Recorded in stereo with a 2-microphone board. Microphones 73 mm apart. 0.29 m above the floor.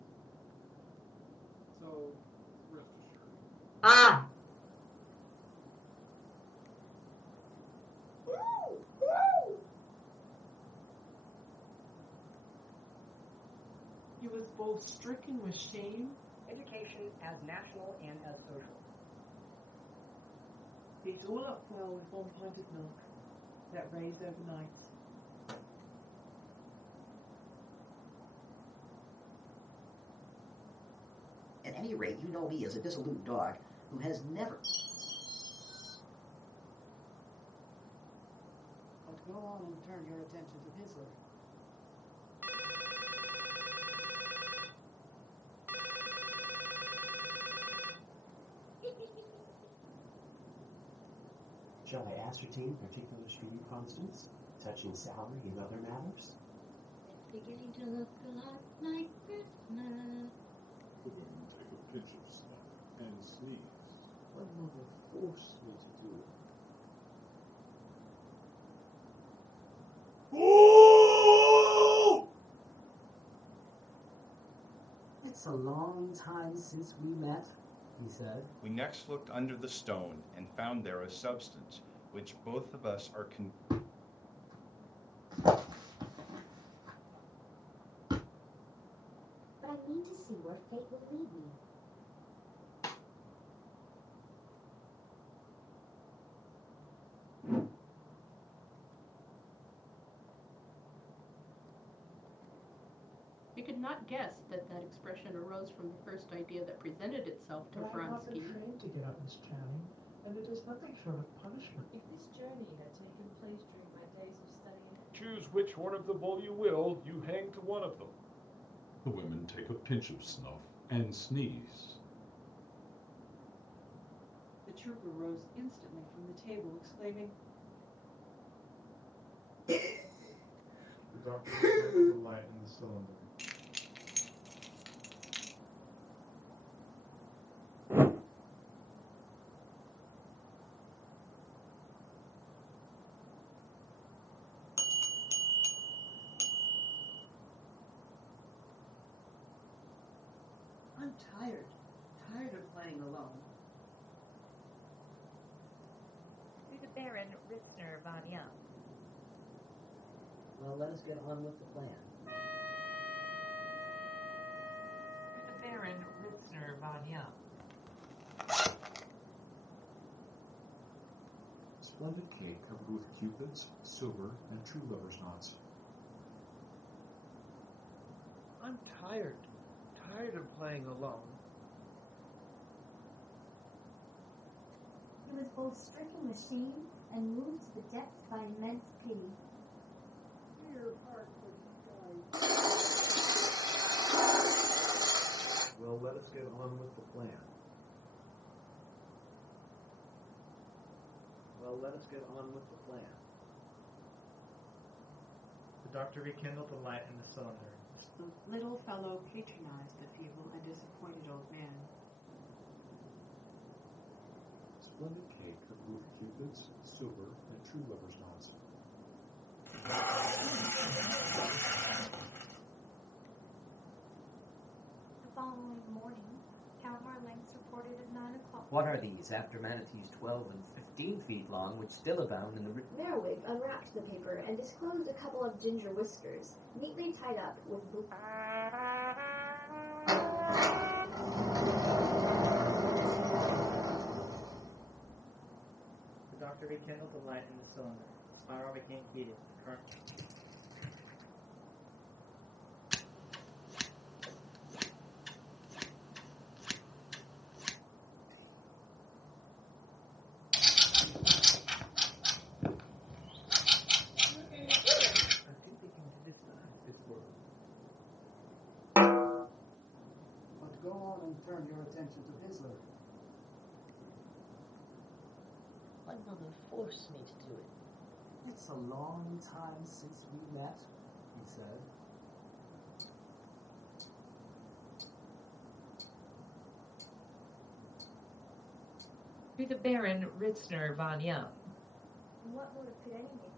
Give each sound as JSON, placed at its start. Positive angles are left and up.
{"t": 1.7, "sound": "a man speaking", "side_deg": -55, "distance_m": 4.0}
{"t": 3.8, "sound": "a scream", "side_deg": 10, "distance_m": 0.9}
{"t": 8.3, "sound": "a bird", "side_deg": 25, "distance_m": 2.5}
{"t": 14.2, "sound": "a woman speaking", "side_deg": -15, "distance_m": 3.0}
{"t": 16.5, "sound": "a man speaking", "side_deg": -25, "distance_m": 1.7}
{"t": 21.0, "sound": "a woman speaking", "side_deg": -25, "distance_m": 3.5}
{"t": 25.5, "sound": "a microwave", "side_deg": -5, "distance_m": 2.5}
{"t": 31.6, "sound": "a man speaking", "side_deg": 10, "distance_m": 2.5}
{"t": 34.6, "sound": "a chime", "side_deg": -60, "distance_m": 4.0}
{"t": 39.1, "sound": "a man speaking", "side_deg": 10, "distance_m": 2.5}
{"t": 42.4, "sound": "a ringtone", "side_deg": -25, "distance_m": 0.6}
{"t": 48.8, "sound": "a giggle", "side_deg": 25, "distance_m": 3.5}
{"t": 51.9, "sound": "a woman speaking", "side_deg": -55, "distance_m": 4.5}
{"t": 57.1, "sound": "singing", "side_deg": -15, "distance_m": 3.0}
{"t": 61.0, "sound": "a man speaking", "side_deg": -60, "distance_m": 5.0}
{"t": 64.3, "sound": "a man speaking", "side_deg": -70, "distance_m": 4.5}
{"t": 70.3, "sound": "a scream", "side_deg": -70, "distance_m": 4.5}
{"t": 75.2, "sound": "a man speaking", "side_deg": -65, "distance_m": 2.5}
{"t": 78.6, "sound": "a man speaking", "side_deg": -5, "distance_m": 1.2}
{"t": 83.7, "sound": "a thud", "side_deg": -90, "distance_m": 2.5}
{"t": 89.6, "sound": "a woman speaking", "side_deg": -80, "distance_m": 4.5}
{"t": 92.8, "sound": "a snare drum", "side_deg": 50, "distance_m": 1.2}
{"t": 97.4, "sound": "a whoosh", "side_deg": -20, "distance_m": 3.5}
{"t": 103.6, "sound": "a woman speaking", "side_deg": 0, "distance_m": 2.0}
{"t": 107.7, "sound": "a woman speaking", "side_deg": -75, "distance_m": 5.0}
{"t": 111.9, "sound": "a woman speaking", "side_deg": -75, "distance_m": 4.0}
{"t": 115.1, "sound": "a man speaking", "side_deg": -25, "distance_m": 0.9}
{"t": 119.0, "sound": "a man speaking", "side_deg": 55, "distance_m": 1.6}
{"t": 124.7, "sound": "a woman speaking", "side_deg": -5, "distance_m": 3.5}
{"t": 129.7, "sound": "a gasp", "side_deg": -50, "distance_m": 5.5}
{"t": 131.1, "sound": "a man speaking", "side_deg": -75, "distance_m": 4.5}
{"t": 133.4, "sound": "keys jangling", "side_deg": -5, "distance_m": 0.6}
{"t": 137.9, "sound": "a whoosh", "side_deg": -35, "distance_m": 0.5}
{"t": 144.8, "sound": "a bell", "side_deg": -45, "distance_m": 1.7}
{"t": 150.9, "sound": "a man speaking", "side_deg": 20, "distance_m": 2.5}
{"t": 156.7, "sound": "a woman speaking", "side_deg": 25, "distance_m": 1.0}
{"t": 160.6, "sound": "a man speaking", "side_deg": -75, "distance_m": 5.0}
{"t": 162.3, "sound": "a trumpet", "side_deg": -40, "distance_m": 2.0}
{"t": 165.3, "sound": "a woman speaking", "side_deg": 25, "distance_m": 2.0}
{"t": 167.6, "sound": "a zipper", "side_deg": 0, "distance_m": 0.8}
{"t": 171.8, "sound": "a man speaking", "side_deg": -65, "distance_m": 2.5}
{"t": 178.6, "sound": "a man speaking", "side_deg": -20, "distance_m": 0.9}
{"t": 185.3, "sound": "a woman speaking", "side_deg": -50, "distance_m": 2.0}
{"t": 190.6, "sound": "a woman speaking", "side_deg": -30, "distance_m": 3.5}
{"t": 192.3, "sound": "hammering", "side_deg": -75, "distance_m": 3.0}
{"t": 195.8, "sound": "a man speaking", "side_deg": -45, "distance_m": 3.5}
{"t": 201.6, "sound": "a man speaking", "side_deg": -25, "distance_m": 4.5}
{"t": 205.8, "sound": "a man speaking", "side_deg": -20, "distance_m": 3.5}
{"t": 208.2, "sound": "a woman speaking", "side_deg": 40, "distance_m": 2.0}
{"t": 214.8, "sound": "a man speaking", "side_deg": -70, "distance_m": 4.0}
{"t": 219.7, "sound": "tape being pulled", "side_deg": 35, "distance_m": 1.6}
{"t": 225.2, "sound": "a woman speaking", "side_deg": 15, "distance_m": 2.0}
{"t": 228.7, "sound": "a man speaking", "side_deg": 45, "distance_m": 1.7}
{"t": 232.9, "sound": "a woman speaking", "side_deg": -50, "distance_m": 4.5}
{"t": 238.1, "sound": "a trumpet", "side_deg": -40, "distance_m": 0.5}
{"t": 240.1, "sound": "a sliding door", "side_deg": -60, "distance_m": 2.5}
{"t": 246.3, "sound": "a man speaking", "side_deg": -30, "distance_m": 4.0}
{"t": 249.9, "sound": "crushing", "side_deg": -75, "distance_m": 5.0}
{"t": 252.9, "sound": "scissors", "side_deg": -10, "distance_m": 0.7}
{"t": 258.3, "sound": "whispering", "side_deg": -45, "distance_m": 6.0}
{"t": 260.5, "sound": "a bird", "side_deg": -15, "distance_m": 1.4}
{"t": 265.4, "sound": "a man speaking", "side_deg": -25, "distance_m": 4.0}
{"t": 269.0, "sound": "a snare drum", "side_deg": -40, "distance_m": 1.2}
{"t": 270.6, "sound": "a man speaking", "side_deg": 50, "distance_m": 1.5}
{"t": 276.1, "sound": "a man speaking", "side_deg": 15, "distance_m": 1.4}
{"t": 278.4, "sound": "a man speaking", "side_deg": -60, "distance_m": 2.0}
{"t": 283.0, "sound": "ticking", "side_deg": -55, "distance_m": 3.0}
{"t": 289.6, "sound": "a woman speaking", "side_deg": -10, "distance_m": 1.5}
{"t": 292.4, "sound": "a woman speaking", "side_deg": -25, "distance_m": 1.4}